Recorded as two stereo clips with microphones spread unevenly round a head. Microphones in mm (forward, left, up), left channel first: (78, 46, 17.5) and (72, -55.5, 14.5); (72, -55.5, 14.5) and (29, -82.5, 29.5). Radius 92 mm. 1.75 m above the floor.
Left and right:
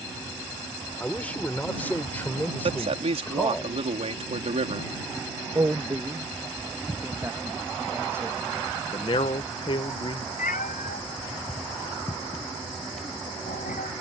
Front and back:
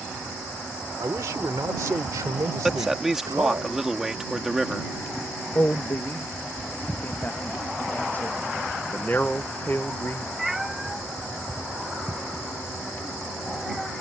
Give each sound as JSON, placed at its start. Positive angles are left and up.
{"t": 1.0, "sound": "a man speaking", "azimuth_deg": 170}
{"t": 2.6, "sound": "a man speaking", "azimuth_deg": -70}
{"t": 5.5, "sound": "a man speaking", "azimuth_deg": -30}
{"t": 8.9, "sound": "a man speaking", "azimuth_deg": 120}
{"t": 10.4, "sound": "a cat meowing", "azimuth_deg": 125}